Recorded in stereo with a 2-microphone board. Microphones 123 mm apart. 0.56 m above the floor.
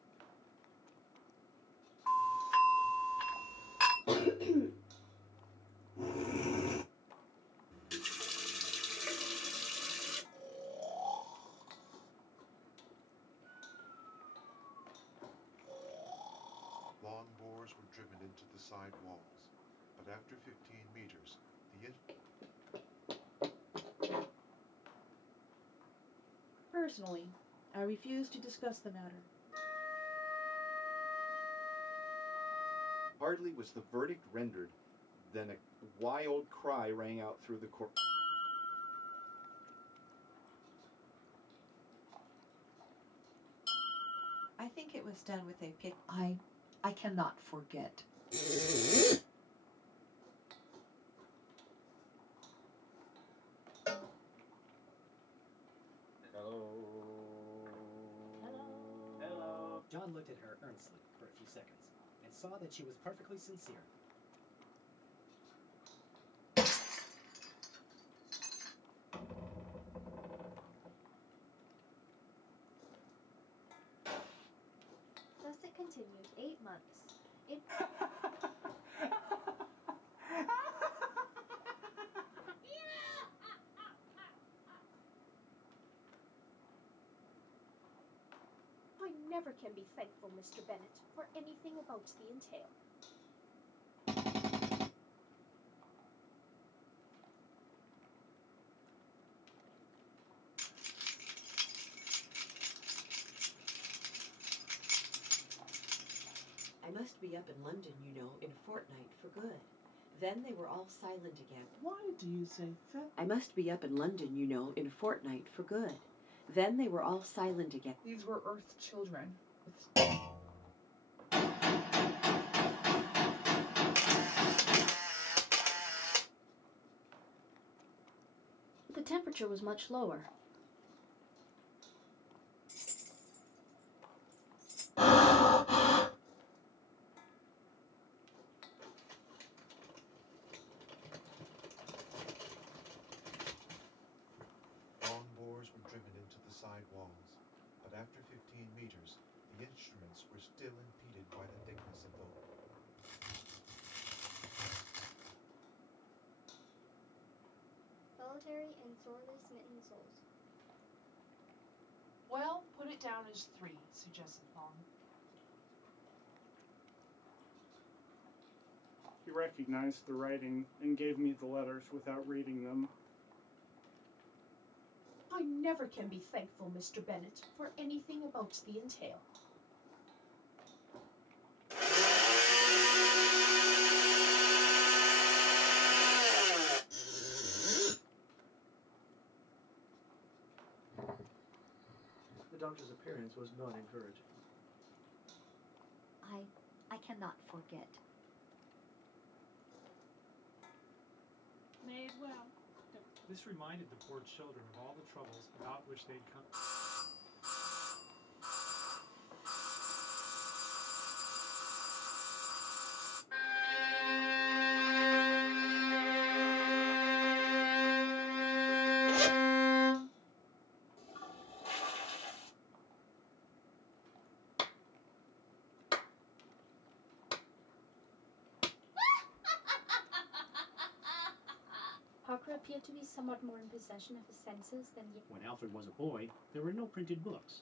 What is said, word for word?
Long bores were driven into the side walls, but after fifteen meters, the in Personally, I refuse to discuss the matter. Hardly was the verdict rendered, then a wild cry rang out through the court. I think it was done with a pick. I, I cannot forget. Hello. Hello. Hello. John looked at her earnestly for a few seconds and saw that she was perfectly sincere. Thus it continued eight months. It I never can be thankful, Mister Bennet, for anything about the entail. I must be up in London, you know, in a fortnight for good. Then they were all silent again. Why do you say that? I must be up in London, you know, in a fortnight for good. Then they were all silent again. These were Earth children. With the temperature was much lower. Were driven into the side walls, but after fifteen meters, the instruments were still impeded by the thickness of the solitary and sorely smitten souls. Well, put it down as three, suggested Long. He recognized the writing and gave me the letters without reading them. I never can be thankful, Mister Bennet, for anything about the entail. The doctor's appearance was not encouraging. I, I cannot forget. May as well. This reminded the poor children of all the troubles about which they'd come. Parker appeared to be somewhat more in possession of his senses than the... When Alfred was a boy, there were no printed books.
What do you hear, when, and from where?
2.1 s a doorbell: 5° right (ahead or behind), 2 m
4.1 s a cough: 45° left (ahead or behind), 0.8 m
7.7 s a running tap: centre (ahead or behind), 0.8 m
10.3 s snoring: 40° right (ahead or behind), 2 m
17.0 s a man speaking: centre (ahead or behind), 0.9 m
22.1 s running footsteps: 5° right (ahead or behind), 0.6 m; by 24.3 s 50° right (ahead or behind), 1.6 m
26.7 s a woman speaking: 10° left (ahead or behind), 0.8 m
29.5 s a flute: 25° right (ahead or behind), 2 m
33.2 s a man speaking: 30° right (ahead or behind), 1.0 m
38.0 s a bell: 40° left (ahead or behind), 0.6 m
44.6 s a woman speaking: 5° right (ahead or behind), 1.5 m
46.1 s a woman speaking: 20° right (ahead or behind), 0.9 m
48.3 s a zipper: 35° left (ahead or behind), 0.8 m
53.9 s a cowbell: 25° right (ahead or behind), 2 m
56.2 s singing: 20° right (ahead or behind), 0.8 m
59.9 s a man speaking: centre (ahead or behind), 1.3 m
66.6 s breaking glass: 5° left (ahead or behind), 1.5 m
69.1 s a squeak: centre (ahead or behind), 1.4 m
74.0 s a gunshot: 45° right (ahead or behind), 1.4 m
75.4 s a woman speaking: 20° left (ahead or behind), 0.9 m
77.7 s laughter: 15° right (ahead or behind), 0.6 m
82.6 s laughter: 5° left (ahead or behind), 1.6 m
89.0 s a woman speaking: 10° right (ahead or behind), 0.9 m
94.1 s a drill: 50° right (ahead or behind), 0.9 m
100.6 s keys jangling: 20° right (ahead or behind), 0.9 m
106.8 s a woman speaking: 60° right (ahead or behind), 1.4 m
111.8 s a woman speaking: 20° right (ahead or behind), 0.9 m
113.2 s a woman speaking: 10° left (ahead or behind), 0.6 m
118.0 s a woman speaking: 15° right (ahead or behind), 1.9 m
120.0 s a clunk: 25° right (ahead or behind), 0.9 m
121.3 s a gunshot: 5° right (ahead or behind), 1.9 m
124.0 s a camera shutter: 20° right (ahead or behind), 0.7 m
128.9 s a woman speaking: 10° right (ahead or behind), 0.9 m
132.7 s keys jangling: 70° right (ahead or behind), 1.1 m
135.0 s breathing: 55° left (ahead or behind), 0.6 m
138.8 s crumpling: 20° right (ahead or behind), 1.8 m
145.0 s a man speaking: 35° right (ahead or behind), 2 m
151.3 s a squeak: 35° right (ahead or behind), 1.1 m
153.0 s a crack: 15° left (ahead or behind), 0.7 m
158.2 s a woman speaking: 20° right (ahead or behind), 1.9 m
162.3 s a woman speaking: 35° right (ahead or behind), 2 m
169.3 s a man speaking: 20° left (ahead or behind), 0.8 m
175.3 s a woman speaking: 35° right (ahead or behind), 1.4 m
181.7 s a blender: 20° right (ahead or behind), 1.3 m
186.9 s a zipper: 30° right (ahead or behind), 2 m
190.9 s a crack: 15° left (ahead or behind), 0.8 m
192.5 s a man speaking: 15° right (ahead or behind), 1.1 m
196.2 s a woman speaking: 15° right (ahead or behind), 0.6 m
201.8 s a woman speaking: 20° left (ahead or behind), 0.6 m
203.3 s a man speaking: 25° right (ahead or behind), 2 m
206.5 s a doorbell: 30° right (ahead or behind), 2.5 m
213.3 s a violin: 10° right (ahead or behind), 1.4 m
219.1 s a zipper: 50° right (ahead or behind), 1.0 m
221.0 s a toilet flushing: 50° left (ahead or behind), 0.5 m
224.6 s a clap: 40° left (ahead or behind), 0.6 m
229.0 s a giggle: 35° right (ahead or behind), 1.8 m
232.2 s a woman speaking: 35° right (ahead or behind), 1.6 m
235.3 s a man speaking: 10° left (ahead or behind), 1.3 m